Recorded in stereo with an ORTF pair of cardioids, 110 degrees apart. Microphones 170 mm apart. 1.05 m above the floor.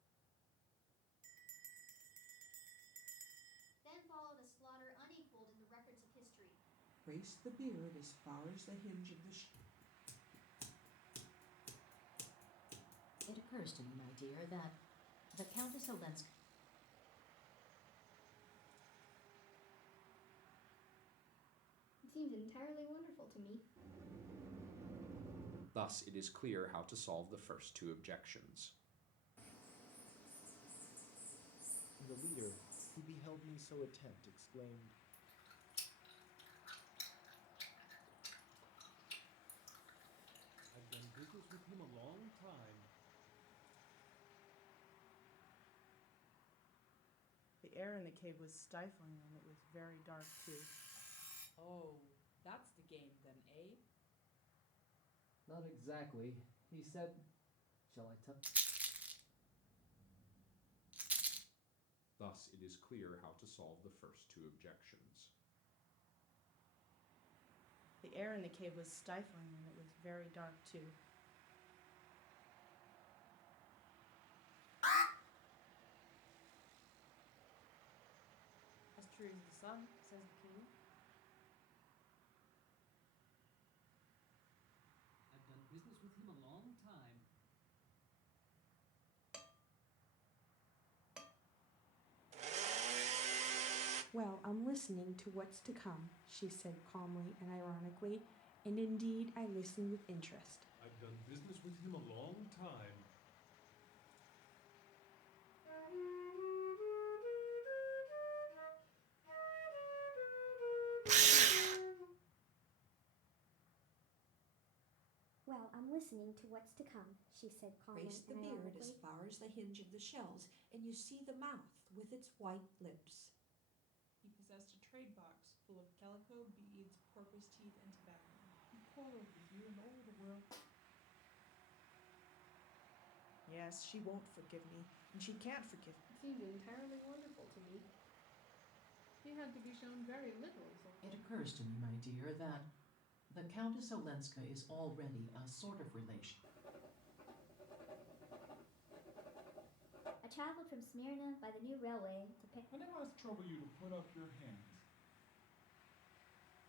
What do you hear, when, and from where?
1.2 s a bell: 50° right, 0.7 m
3.8 s a woman speaking: 30° left, 2.5 m
7.1 s a woman speaking: 20° right, 1.0 m
9.5 s scissors: 10° left, 1.7 m
13.3 s a woman speaking: 30° left, 1.1 m
15.3 s a dropped coin: 35° left, 1.5 m
22.0 s a woman speaking: 35° left, 1.6 m
23.8 s a sliding door: 20° right, 1.1 m
25.8 s a man speaking: 50° right, 0.7 m
29.4 s a bird: 10° left, 1.1 m
32.0 s a man speaking: 40° left, 0.5 m
35.1 s chewing: 35° left, 2 m
40.7 s a man speaking: 60° right, 0.6 m
47.6 s a woman speaking: 15° left, 0.5 m
50.2 s an alarm clock: 10° left, 1.2 m
51.6 s a woman speaking: 35° left, 0.9 m
55.5 s a man speaking: 15° left, 1.0 m
58.4 s a rattle: 10° right, 0.5 m
62.2 s a man speaking: 60° left, 0.6 m
68.0 s a woman speaking: straight ahead, 0.8 m
74.8 s an alarm: 45° left, 1.2 m
79.0 s a woman speaking: 60° left, 0.8 m
85.3 s a man speaking: 55° right, 1.4 m
89.3 s dishes clattering: 5° right, 1.4 m
92.3 s a blender: 40° right, 0.5 m
94.1 s a woman speaking: 5° left, 0.9 m
100.8 s a man speaking: 65° left, 1.2 m
105.7 s a flute: 45° left, 2.0 m
111.0 s a drill: 45° right, 0.5 m
115.5 s a woman speaking: 60° right, 0.7 m
117.9 s a woman speaking: 40° right, 1.0 m
124.2 s a woman speaking: 40° right, 1.2 m
128.7 s a woman speaking: 25° left, 1.4 m
130.5 s a snare drum: 20° left, 0.8 m
133.5 s a woman speaking: 60° left, 0.7 m
136.1 s a woman speaking: 15° left, 1.6 m
139.2 s a woman speaking: 25° left, 1.3 m
141.0 s a woman speaking: 15° left, 1.3 m
146.4 s writing: 25° left, 1.4 m
150.2 s a woman speaking: 25° left, 1.4 m
152.7 s a man speaking: 35° left, 1.5 m